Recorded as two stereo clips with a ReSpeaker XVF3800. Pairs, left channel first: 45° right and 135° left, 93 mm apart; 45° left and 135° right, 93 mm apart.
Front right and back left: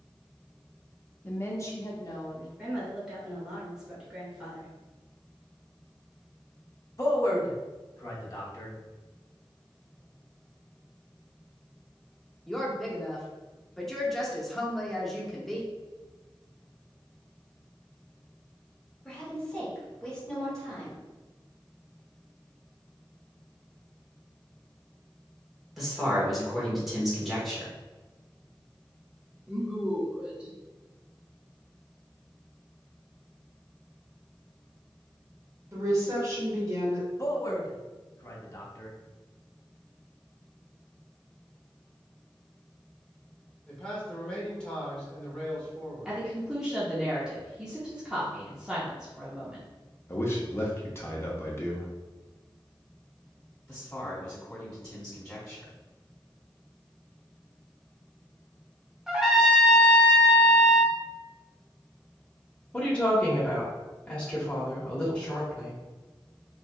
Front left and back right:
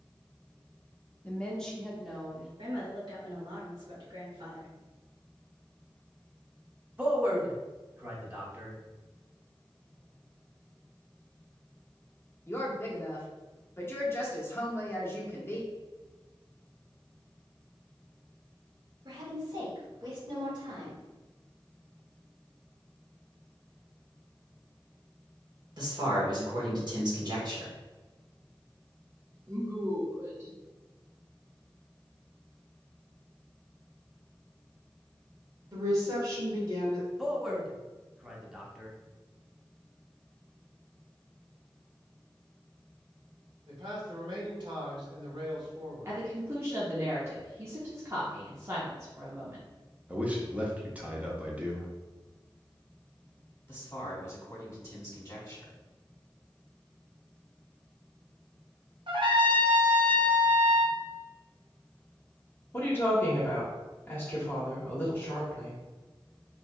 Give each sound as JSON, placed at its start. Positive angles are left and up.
{"t": 1.2, "sound": "a woman speaking", "azimuth_deg": -5, "distance_m": 0.7}
{"t": 2.6, "sound": "a woman speaking", "azimuth_deg": -145, "distance_m": 1.5}
{"t": 7.0, "sound": "a man speaking", "azimuth_deg": -70, "distance_m": 1.1}
{"t": 12.5, "sound": "a woman speaking", "azimuth_deg": 40, "distance_m": 0.7}
{"t": 19.1, "sound": "a woman speaking", "azimuth_deg": -125, "distance_m": 1.6}
{"t": 25.8, "sound": "a man speaking", "azimuth_deg": -135, "distance_m": 1.2}
{"t": 29.5, "sound": "a woman speaking", "azimuth_deg": -160, "distance_m": 0.9}
{"t": 35.7, "sound": "a woman speaking", "azimuth_deg": -175, "distance_m": 1.4}
{"t": 37.2, "sound": "a man speaking", "azimuth_deg": -50, "distance_m": 0.7}
{"t": 43.7, "sound": "a man speaking", "azimuth_deg": -125, "distance_m": 1.3}
{"t": 46.0, "sound": "a woman speaking", "azimuth_deg": -150, "distance_m": 0.7}
{"t": 50.1, "sound": "a man speaking", "azimuth_deg": -75, "distance_m": 0.8}
{"t": 53.7, "sound": "a man speaking", "azimuth_deg": 25, "distance_m": 1.2}
{"t": 59.1, "sound": "a trumpet", "azimuth_deg": -140, "distance_m": 0.7}
{"t": 62.7, "sound": "a woman speaking", "azimuth_deg": 15, "distance_m": 1.1}